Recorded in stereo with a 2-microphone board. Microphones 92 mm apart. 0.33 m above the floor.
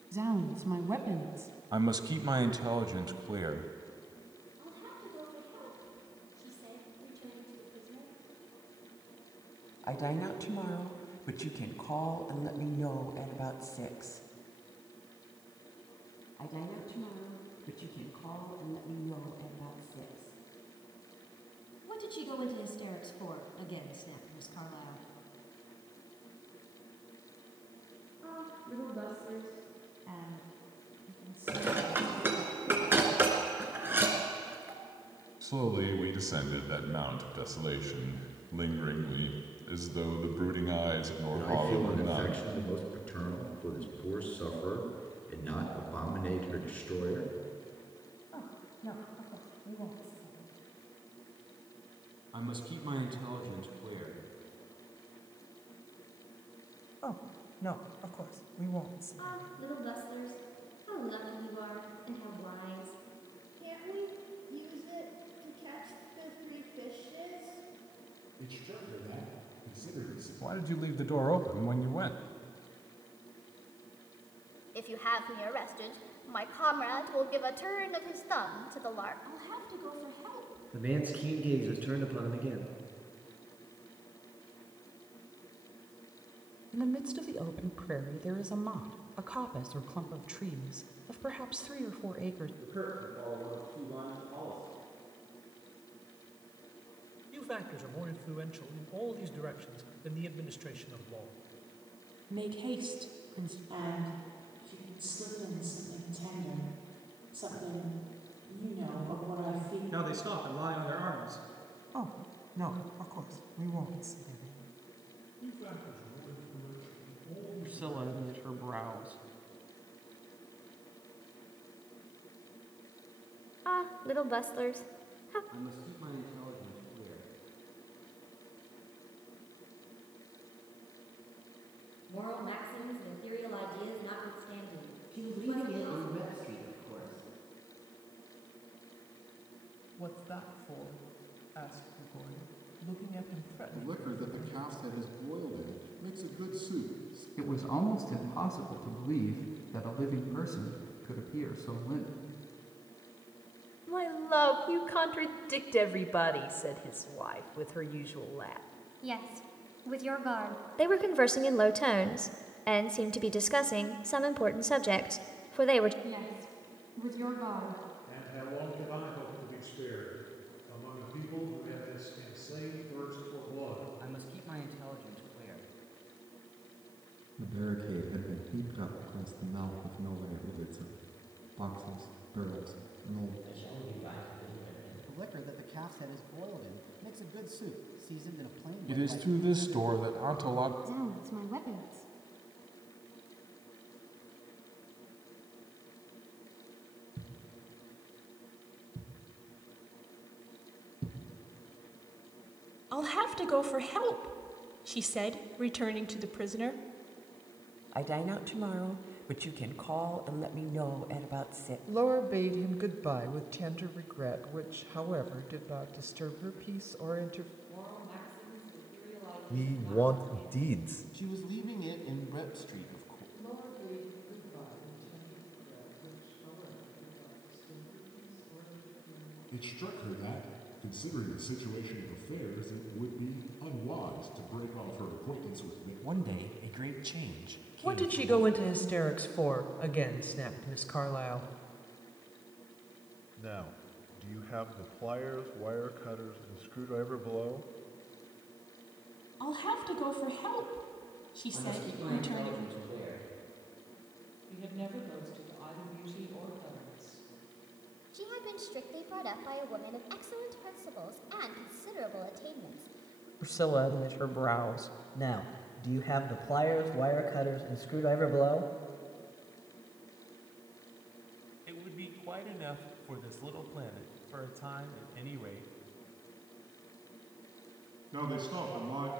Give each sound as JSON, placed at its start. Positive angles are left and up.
{"t": 0.1, "sound": "a woman speaking", "side_deg": -30, "distance_m": 2.5}
{"t": 1.7, "sound": "a man speaking", "side_deg": -50, "distance_m": 1.5}
{"t": 4.6, "sound": "a woman speaking", "side_deg": -40, "distance_m": 8.5}
{"t": 9.8, "sound": "a woman speaking", "side_deg": 40, "distance_m": 2.0}
{"t": 16.4, "sound": "a woman speaking", "side_deg": 45, "distance_m": 2.5}
{"t": 21.9, "sound": "a woman speaking", "side_deg": 65, "distance_m": 3.0}
{"t": 28.2, "sound": "a woman speaking", "side_deg": -10, "distance_m": 4.5}
{"t": 30.1, "sound": "a woman speaking", "side_deg": -25, "distance_m": 2.5}
{"t": 31.5, "sound": "dishes clattering", "side_deg": -25, "distance_m": 3.0}
{"t": 35.4, "sound": "a man speaking", "side_deg": -40, "distance_m": 2.0}
{"t": 41.3, "sound": "a man speaking", "side_deg": 20, "distance_m": 5.0}
{"t": 48.3, "sound": "a woman speaking", "side_deg": 40, "distance_m": 2.5}
{"t": 52.3, "sound": "a man speaking", "side_deg": -65, "distance_m": 3.5}
{"t": 57.0, "sound": "a woman speaking", "side_deg": 30, "distance_m": 1.4}
{"t": 59.2, "sound": "a woman speaking", "side_deg": 65, "distance_m": 5.0}
{"t": 63.6, "sound": "a woman speaking", "side_deg": -50, "distance_m": 6.0}
{"t": 68.4, "sound": "a man speaking", "side_deg": -50, "distance_m": 6.5}
{"t": 70.4, "sound": "a man speaking", "side_deg": 45, "distance_m": 1.3}
{"t": 74.8, "sound": "a woman speaking", "side_deg": 25, "distance_m": 1.3}
{"t": 79.2, "sound": "a woman speaking", "side_deg": -45, "distance_m": 3.0}
{"t": 80.7, "sound": "a man speaking", "side_deg": -20, "distance_m": 3.5}
{"t": 86.7, "sound": "a woman speaking", "side_deg": -10, "distance_m": 1.3}
{"t": 92.6, "sound": "a man speaking", "side_deg": -40, "distance_m": 5.0}
{"t": 97.3, "sound": "a man speaking", "side_deg": -5, "distance_m": 1.7}
{"t": 102.3, "sound": "a woman speaking", "side_deg": -65, "distance_m": 2.5}
{"t": 103.7, "sound": "a woman speaking", "side_deg": -60, "distance_m": 10.0}
{"t": 109.9, "sound": "a man speaking", "side_deg": -40, "distance_m": 3.5}
{"t": 111.9, "sound": "a woman speaking", "side_deg": -35, "distance_m": 2.0}
{"t": 115.4, "sound": "a man speaking", "side_deg": 70, "distance_m": 7.0}
{"t": 117.6, "sound": "a woman speaking", "side_deg": -15, "distance_m": 1.9}
{"t": 123.7, "sound": "a woman speaking", "side_deg": 15, "distance_m": 0.9}
{"t": 125.5, "sound": "a man speaking", "side_deg": -50, "distance_m": 2.5}
{"t": 132.1, "sound": "a woman speaking", "side_deg": 75, "distance_m": 6.0}
{"t": 135.1, "sound": "a man speaking", "side_deg": -15, "distance_m": 4.0}
{"t": 140.0, "sound": "a woman speaking", "side_deg": 30, "distance_m": 1.7}
{"t": 143.8, "sound": "a man speaking", "side_deg": -65, "distance_m": 3.0}
{"t": 147.4, "sound": "a man speaking", "side_deg": 40, "distance_m": 3.0}
{"t": 153.9, "sound": "a woman speaking", "side_deg": 25, "distance_m": 1.1}
{"t": 159.0, "sound": "a woman speaking", "side_deg": -5, "distance_m": 1.9}
{"t": 160.8, "sound": "a woman speaking", "side_deg": 10, "distance_m": 0.8}
{"t": 166.0, "sound": "a woman speaking", "side_deg": -45, "distance_m": 2.5}
{"t": 168.1, "sound": "a man speaking", "side_deg": 35, "distance_m": 8.0}
{"t": 174.0, "sound": "a man speaking", "side_deg": -20, "distance_m": 2.5}
{"t": 177.4, "sound": "a man speaking", "side_deg": -65, "distance_m": 3.0}
{"t": 183.5, "sound": "a man speaking", "side_deg": 75, "distance_m": 8.5}
{"t": 185.1, "sound": "a man speaking", "side_deg": -60, "distance_m": 1.8}
{"t": 188.9, "sound": "a man speaking", "side_deg": -60, "distance_m": 1.6}
{"t": 190.8, "sound": "a woman speaking", "side_deg": -30, "distance_m": 2.5}
{"t": 197.2, "sound": "a thud", "side_deg": -75, "distance_m": 3.5}
{"t": 202.9, "sound": "a woman speaking", "side_deg": -5, "distance_m": 1.2}
{"t": 207.9, "sound": "a woman speaking", "side_deg": -30, "distance_m": 1.3}
{"t": 211.9, "sound": "a woman speaking", "side_deg": -30, "distance_m": 1.0}
{"t": 217.7, "sound": "a woman speaking", "side_deg": 0, "distance_m": 7.5}
{"t": 219.5, "sound": "a man speaking", "side_deg": 25, "distance_m": 0.8}
{"t": 221.1, "sound": "a man speaking", "side_deg": 60, "distance_m": 2.0}
{"t": 223.3, "sound": "a woman speaking", "side_deg": 35, "distance_m": 9.0}
{"t": 229.5, "sound": "a man speaking", "side_deg": 65, "distance_m": 3.5}
{"t": 236.0, "sound": "a man speaking", "side_deg": -60, "distance_m": 1.6}
{"t": 237.8, "sound": "a woman speaking", "side_deg": 20, "distance_m": 1.5}
{"t": 243.4, "sound": "a man speaking", "side_deg": -15, "distance_m": 1.3}
{"t": 249.4, "sound": "a woman speaking", "side_deg": 65, "distance_m": 2.5}
{"t": 251.5, "sound": "a man speaking", "side_deg": -50, "distance_m": 8.5}
{"t": 254.5, "sound": "a woman speaking", "side_deg": -5, "distance_m": 8.0}
{"t": 258.1, "sound": "a woman speaking", "side_deg": -45, "distance_m": 1.5}
{"t": 263.4, "sound": "a woman speaking", "side_deg": 40, "distance_m": 1.2}
{"t": 265.1, "sound": "a man speaking", "side_deg": 45, "distance_m": 1.3}
{"t": 271.7, "sound": "a man speaking", "side_deg": -25, "distance_m": 1.7}
{"t": 278.1, "sound": "a man speaking", "side_deg": -60, "distance_m": 3.0}